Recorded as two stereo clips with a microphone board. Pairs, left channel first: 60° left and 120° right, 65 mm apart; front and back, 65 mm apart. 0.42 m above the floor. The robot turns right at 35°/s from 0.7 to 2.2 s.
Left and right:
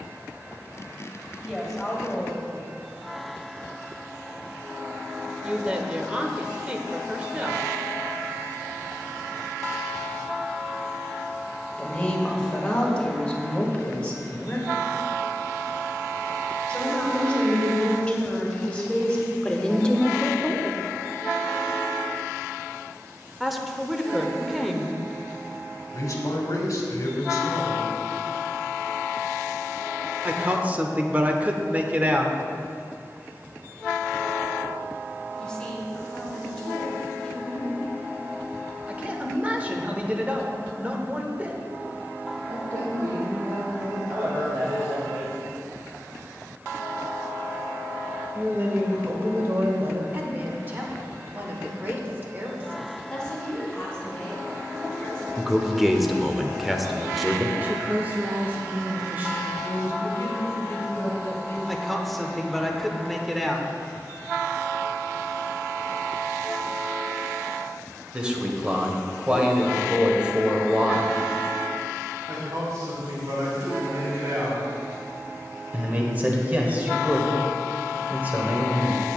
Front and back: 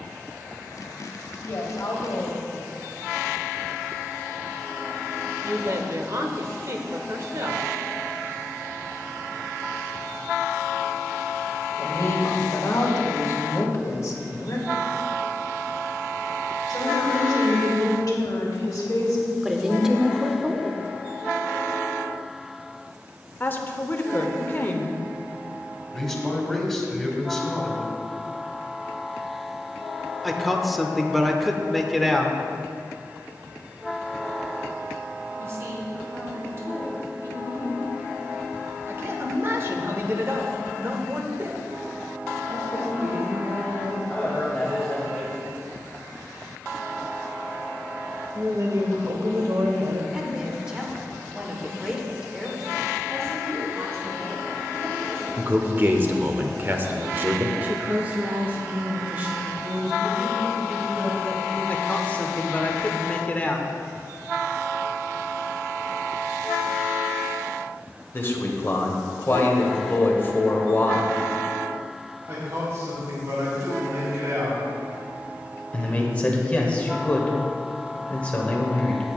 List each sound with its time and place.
1.4 s a woman speaking: 40° right, 2.5 m; by 2.7 s 10° right, 2.5 m
5.4 s a woman speaking: 170° left, 1.0 m
11.8 s a woman speaking: 10° right, 1.5 m
16.7 s a woman speaking: 15° right, 2 m
19.4 s a woman speaking: 110° left, 0.8 m
23.4 s a woman speaking: 30° right, 0.8 m
25.9 s a man speaking: 90° left, 2 m
30.2 s a man speaking: 90° right, 0.8 m
35.4 s a woman speaking: 135° left, 2.5 m
38.9 s a man speaking: 175° right, 1.1 m
42.5 s a woman speaking: 140° right, 1.8 m
44.1 s a man speaking: 80° right, 1.8 m
48.4 s a woman speaking: 170° right, 1.2 m
50.1 s a woman speaking: 110° right, 1.5 m
53.1 s a woman speaking: 135° left, 3.5 m
55.4 s a man speaking: 150° left, 0.8 m
57.6 s a woman speaking: 145° right, 0.8 m
59.6 s a man speaking: 105° left, 3.5 m
61.7 s a man speaking: 30° right, 0.9 m
68.1 s a man speaking: 50° right, 1.4 m
72.3 s a man speaking: 140° right, 3 m
75.7 s a man speaking: 60° right, 1.6 m